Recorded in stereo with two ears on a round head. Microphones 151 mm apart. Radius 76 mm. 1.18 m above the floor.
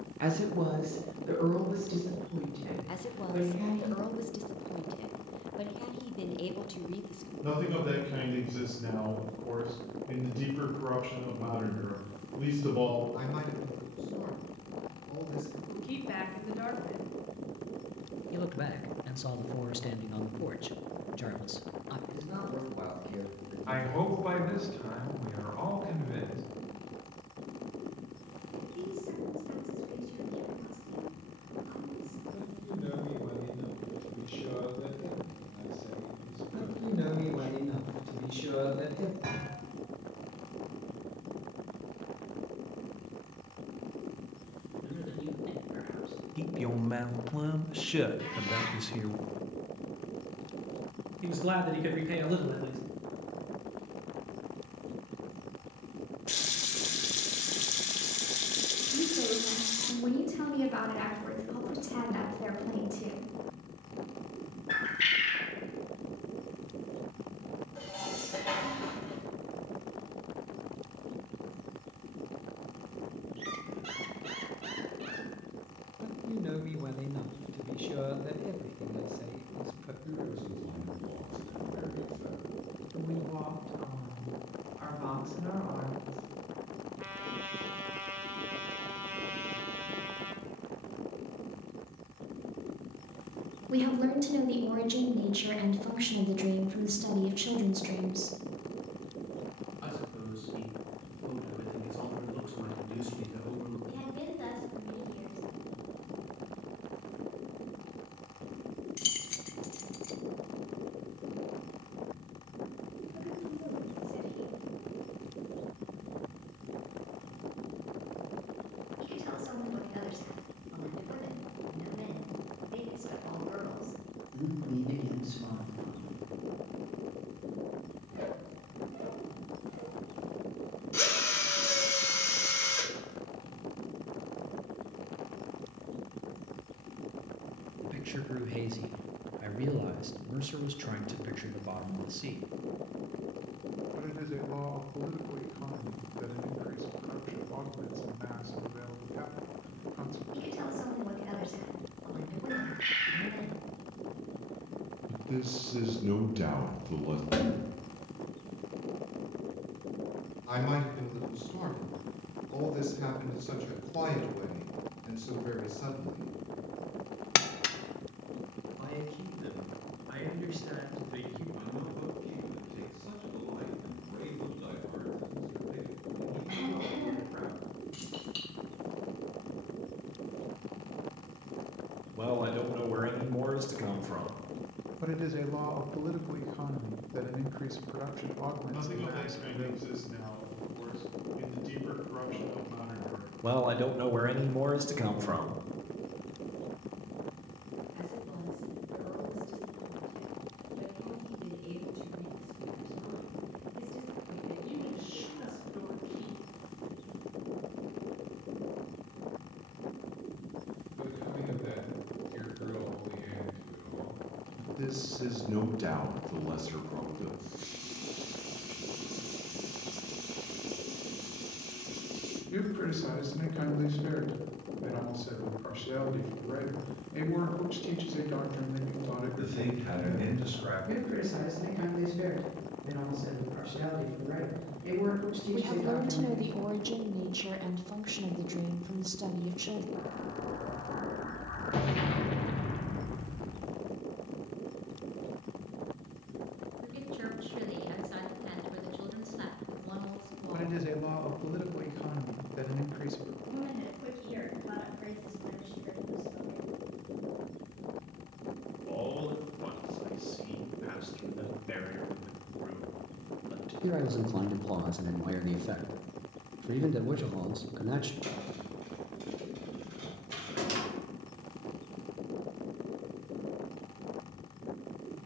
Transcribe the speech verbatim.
As it was, the Earl was disappointed, As it but was, had the he Earl was disappointed, but had he been able to read the sc Nothing of that kind exists now, of course, in the deeper corruption of modern Europe, least of all I might have been a little startled. All this proof. Keep back in the dark, then. He looked back and saw the four standing on the porch. Jarvis. It is not worthwhile to give the I details. hope by this time we are all convinced. These circumstances raise your curiosity. Always. But you know me well enough to be sure that everything I say is But you know me well enough to be sure that everything Sooner than you think, perhaps. Keep your mouth plumb shut about this here. He was glad that he could repay a little at least. You say that, and when you tell me about it afterwards, I'll pretend I was there playing too. But you know me well enough to be sure that everything I say is perfect. Your cousin's line of laws now very effective. We walked on, our box in our arms. We have learned to know the origin, nature, and function of the dream from the study of children's dreams. I suppose he hoped everything his altered looks might induce me to overlook. It had been thus for many years. Look at the moon, said he. He could tell us only what the others had. Elected women, no men, babies, but all girls. Then leaned again, smiled fondly. The picture grew hazy. I realized Mercer was trying to picture the bottom of the sea. But it is a law of political economy that an increase of production augments the mass of available capital. Consequently, he could tell us only what the others had. Elected women, no men. But this is no doubt the lesson. I might have been a little startled. All this happened in such a quiet way, and so very suddenly. By a key, then, I understand that you... I'm no bookkeeper that takes such delight in brave little diversions that make it only too well for your crowd. Well, I don't know where any more is to come from. But it is a law of political economy that an increase of production augments the mass. Nothing of that kind exists now, of course, in the deeper corruption of modern Europe. Well, I don't know where any more is to come from. As it was, the Earl was disappointed, but had he been able to read the Squire's mind, his disappointment You would trust your key. For the coming of that dear girl holding hand to it all. This is no doubt the lesser probability. You have criticized in a kindly spirit, I almost said with partiality for the writer, a work which teaches a doctrine that you thought it. The fate had an indescribable. You have criticized in a kindly spirit, I almost said with partiality for the writer, a work which teaches a doctrine. We have learned to know the origin, nature, and function of the dream from the study of children. Cricket chirped shrilly outside the tent where the children slept with one old squaw. But it is a law of political economy that an increase of... The woman had a quick ear and caught up phrases whenever she heard English spoken. All at once I see you pass through the barrier with the groom. But here I was inclined to pause and admire the effect. For even Der Wetterhans could not...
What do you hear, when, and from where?
0.2 s a woman speaking: 45° right (ahead or behind), 0.5 m; by 3.9 s 65° right (ahead or behind), 3 m
2.9 s a woman speaking: 30° left (ahead or behind), 0.6 m
7.4 s a man speaking: 15° right (ahead or behind), 1.2 m
13.1 s a man speaking: 75° left (ahead or behind), 1.1 m
15.7 s a woman speaking: 60° left (ahead or behind), 1.1 m
18.3 s a man speaking: 65° left (ahead or behind), 0.5 m
22.1 s a man speaking: 55° right (ahead or behind), 1.2 m
23.7 s a man speaking: centre (ahead or behind), 2.5 m
28.5 s a woman speaking: 90° right, 2.5 m
32.3 s a man speaking: 25° left (ahead or behind), 1.5 m
36.5 s a man speaking: 65° right (ahead or behind), 1.9 m
39.2 s a thud: 50° right (ahead or behind), 1.5 m
44.8 s a man speaking: centre (ahead or behind), 3.5 m
46.4 s a man speaking: 5° right (ahead or behind), 0.5 m
48.2 s a cat meowing: 30° left (ahead or behind), 2.5 m
51.2 s a man speaking: 60° right (ahead or behind), 0.8 m
56.3 s a running tap: 40° left (ahead or behind), 0.6 m
58.9 s a woman speaking: 15° left (ahead or behind), 1.7 m
64.7 s a bird: 35° left (ahead or behind), 0.8 m
67.8 s dishes clattering: 10° left (ahead or behind), 2.5 m
73.4 s a squeak: 35° right (ahead or behind), 0.6 m
76.0 s a man speaking: 10° right (ahead or behind), 0.5 m
80.0 s a man speaking: 50° right (ahead or behind), 3.5 m
82.9 s a woman speaking: 5° right (ahead or behind), 2 m
87.0 s a trumpet: 15° right (ahead or behind), 0.6 m
93.7 s a woman speaking: 60° right (ahead or behind), 0.9 m
99.8 s a man speaking: 15° left (ahead or behind), 3.5 m
103.9 s a woman speaking: 15° left (ahead or behind), 3 m
109.0 s keys jangling: 60° left (ahead or behind), 0.6 m
113.1 s a woman speaking: 50° right (ahead or behind), 3 m
119.0 s a woman speaking: 55° right (ahead or behind), 3.5 m
124.3 s a man speaking: 30° right (ahead or behind), 2 m
128.1 s a squeak: 55° right (ahead or behind), 3 m
130.9 s a drill: 15° left (ahead or behind), 0.8 m
137.8 s a man speaking: 45° right (ahead or behind), 0.6 m
144.0 s a man speaking: 15° right (ahead or behind), 0.8 m
150.3 s a woman speaking: 10° right (ahead or behind), 4 m
152.5 s a bird: 50° right (ahead or behind), 2 m
155.1 s a man speaking: 35° right (ahead or behind), 0.5 m
157.3 s a thud: 10° left (ahead or behind), 2.0 m
160.5 s a man speaking: 45° left (ahead or behind), 1.3 m
167.3 s crumpling: 60° left (ahead or behind), 0.5 m
168.8 s a man speaking: 85° right, 1.1 m
171.6 s a man speaking: 50° right (ahead or behind), 1.0 m
176.5 s throat clearing: 25° right (ahead or behind), 2.5 m
177.9 s keys jangling: 30° left (ahead or behind), 1.3 m
182.2 s a man speaking: 15° right (ahead or behind), 0.8 m
185.0 s a man speaking: 20° right (ahead or behind), 0.7 m
188.7 s a man speaking: 5° left (ahead or behind), 2.5 m
193.4 s a man speaking: 15° right (ahead or behind), 0.6 m
197.9 s a woman speaking: 20° right (ahead or behind), 3.5 m
204.6 s a woman speaking: 10° right (ahead or behind), 2.5 m
211.0 s a man speaking: 70° right (ahead or behind), 3 m
214.6 s a man speaking: 20° right (ahead or behind), 0.8 m
217.4 s a running tap: 25° right (ahead or behind), 2.0 m
222.5 s a man speaking: 40° left (ahead or behind), 1.4 m
229.4 s a man speaking: 75° right (ahead or behind), 2.5 m
230.9 s a man speaking: 70° right (ahead or behind), 3 m
235.5 s a woman speaking: 20° right (ahead or behind), 0.5 m
239.9 s an explosion: 30° left (ahead or behind), 0.6 m
246.8 s a woman speaking: 85° right, 1.1 m
250.5 s a man speaking: 55° left (ahead or behind), 0.7 m
253.4 s a woman speaking: 40° right (ahead or behind), 1.9 m
258.9 s a man speaking: 5° left (ahead or behind), 1.2 m
263.8 s a man speaking: 25° right (ahead or behind), 0.5 m
268.2 s a thud: 75° right (ahead or behind), 2.0 m